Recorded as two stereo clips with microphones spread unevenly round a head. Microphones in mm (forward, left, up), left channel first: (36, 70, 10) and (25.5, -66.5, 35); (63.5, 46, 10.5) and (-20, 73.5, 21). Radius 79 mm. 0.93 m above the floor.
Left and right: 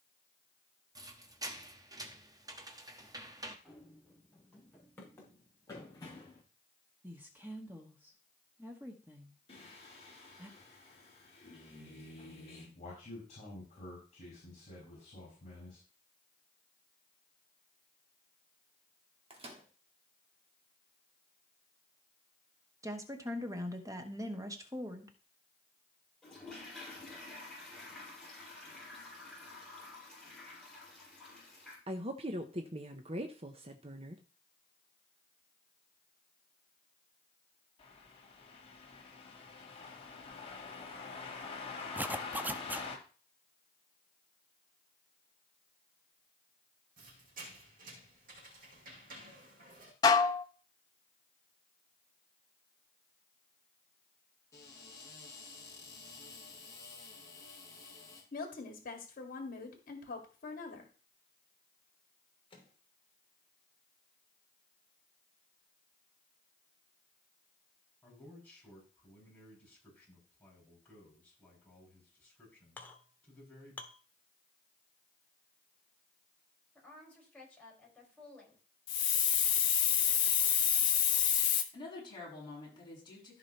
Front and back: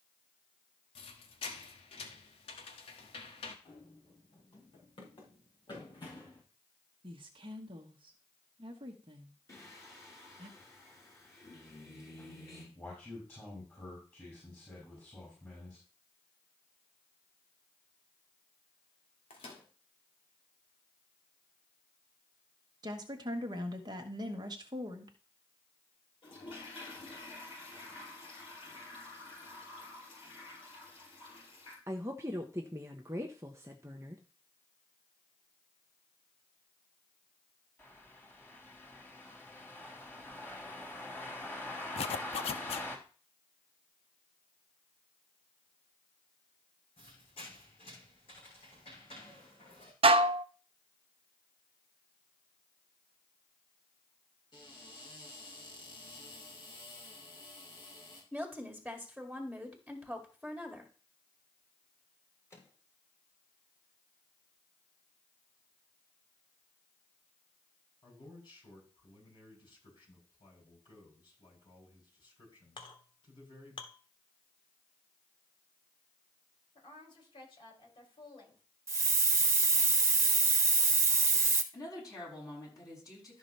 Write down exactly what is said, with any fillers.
These candles, everything. Watch your tone, Kirk, Jason said with soft menace. Jasper turned around at that and then rushed forward. I hope you don't think me ungrateful, said Bernard. Milton is best for one mood and Pope for another. Our Lord's short preliminary description of Pliable goes, like all his descriptions, to the very... Her arms are stretched up at their full length. Another terrible moment that is due to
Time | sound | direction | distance
0.9 | a squeak | 30° right | 1.3 m
3.6 | running footsteps | 5° right | 5 m
7.0 | a woman speaking | 175° right | 1.1 m
9.5 | singing | 35° left | 6 m
12.8 | a man speaking | 50° left | 5.5 m
19.3 | a microwave | 45° right | 2.0 m
22.8 | a woman speaking | 165° right | 1.2 m
26.2 | a toilet flushing | straight ahead | 5.5 m
31.9 | a woman speaking | 140° right | 0.7 m
37.8 | a bird | 45° left | 2.5 m
42.0 | a zipper | 20° right | 0.6 m
47.0 | a squeak | 80° right | 4 m
50.0 | dishes clattering | 150° left | 0.6 m
54.5 | a cupboard door | 20° left | 5.5 m
58.3 | a woman speaking | 75° left | 1.9 m
62.5 | a microwave | 35° left | 3 m
68.0 | a man speaking | 10° left | 6.5 m
72.8 | a clink | 5° left | 1.4 m
76.8 | a woman speaking | 5° left | 5 m
78.9 | a hiss | 145° left | 0.7 m
81.7 | a woman speaking | 30° left | 6.5 m